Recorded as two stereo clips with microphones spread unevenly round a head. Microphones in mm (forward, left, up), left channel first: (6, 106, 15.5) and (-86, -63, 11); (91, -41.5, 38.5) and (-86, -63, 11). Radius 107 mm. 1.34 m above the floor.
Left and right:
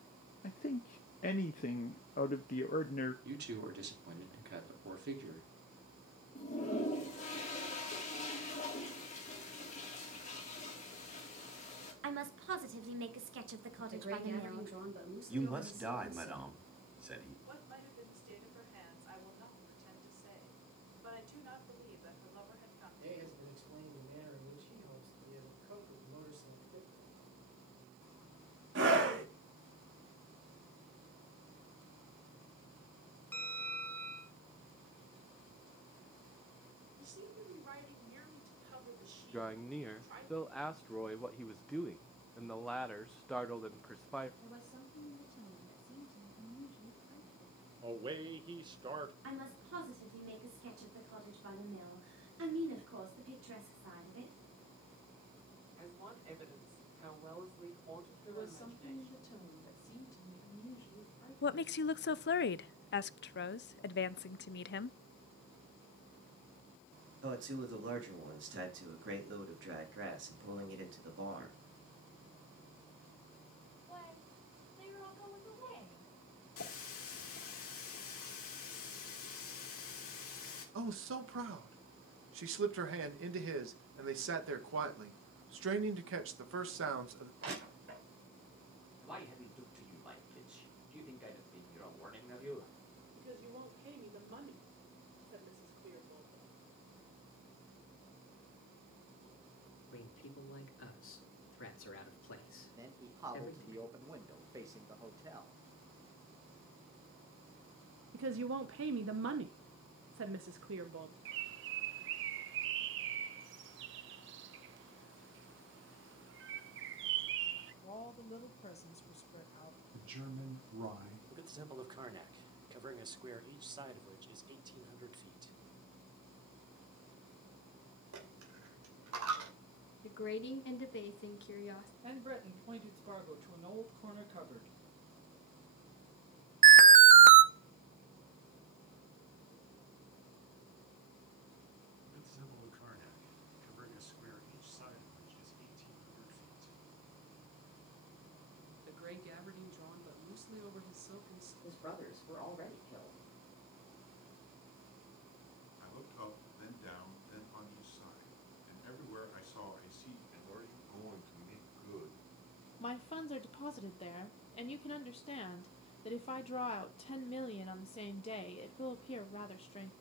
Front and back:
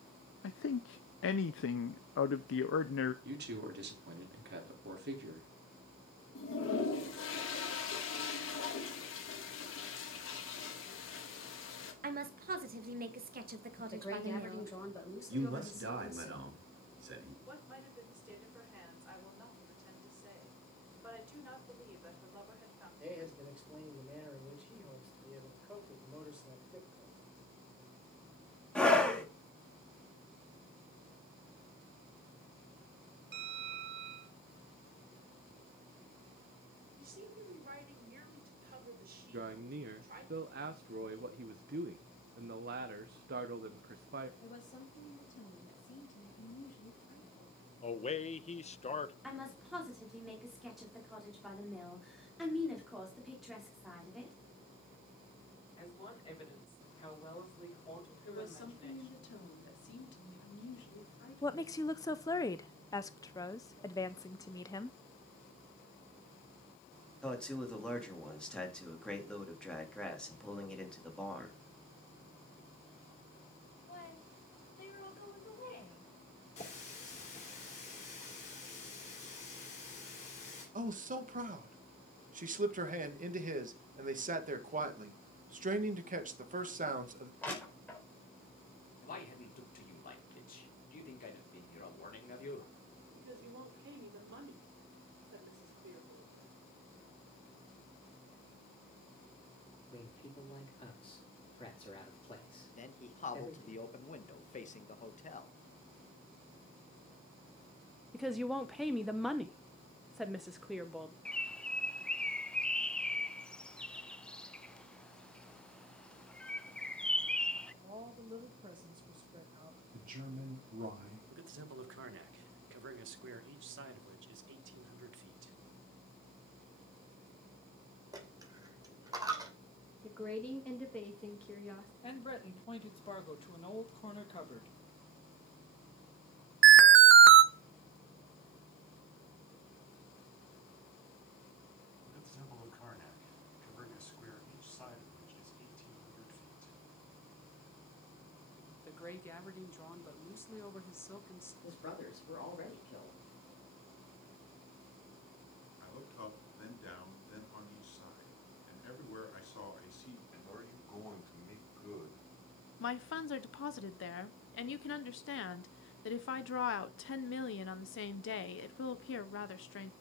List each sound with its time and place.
0.4 s a man speaking: 10° left, 0.6 m
3.2 s a man speaking: 150° right, 3.5 m
6.3 s a toilet flushing: straight ahead, 2 m
12.0 s a woman speaking: 135° right, 1.8 m
13.8 s a woman speaking: 65° right, 6.5 m
15.3 s a man speaking: 160° left, 3 m
17.4 s a woman speaking: 90° right, 5 m
23.0 s a man speaking: 90° right, 5.5 m
28.8 s a scream: 75° right, 3 m
33.3 s a bell: 140° left, 2.0 m
37.0 s a woman speaking: 135° right, 4 m
39.3 s a man speaking: 150° left, 0.7 m
44.4 s a woman speaking: 35° right, 6 m
47.8 s a man speaking: 45° right, 1.0 m
49.2 s a woman speaking: 85° right, 3 m
55.8 s a woman speaking: 55° right, 6.5 m
58.2 s a woman speaking: 10° right, 3.5 m
61.4 s a woman speaking: 85° left, 0.6 m
67.2 s a man speaking: 80° right, 3 m
73.9 s a woman speaking: 25° right, 6 m
76.6 s a running tap: 70° left, 2.5 m
80.8 s a man speaking: 130° right, 1.7 m
87.4 s crushing: 75° right, 5 m
89.0 s a man speaking: 30° right, 3.5 m
93.2 s a woman speaking: 155° right, 4 m
99.9 s a man speaking: 75° left, 2.5 m
102.8 s a man speaking: 40° right, 1.4 m
108.1 s a woman speaking: 85° right, 0.9 m
111.2 s a bird: 75° right, 0.5 m
117.8 s a woman speaking: 120° left, 1.8 m
119.9 s a man speaking: 130° right, 2.5 m
121.3 s a man speaking: 175° left, 1.6 m
128.1 s a dropped coin: 100° right, 3 m
130.0 s a woman speaking: 90° left, 1.5 m
132.0 s a man speaking: 55° right, 2.5 m
136.6 s an alarm: 170° right, 1.1 m
142.1 s a man speaking: 75° right, 7.5 m
148.7 s a woman speaking: 70° right, 1.8 m
151.6 s a woman speaking: 10° right, 3 m
155.8 s a man speaking: 35° left, 3 m
160.3 s a man speaking: 70° right, 7 m
162.8 s a woman speaking: straight ahead, 0.7 m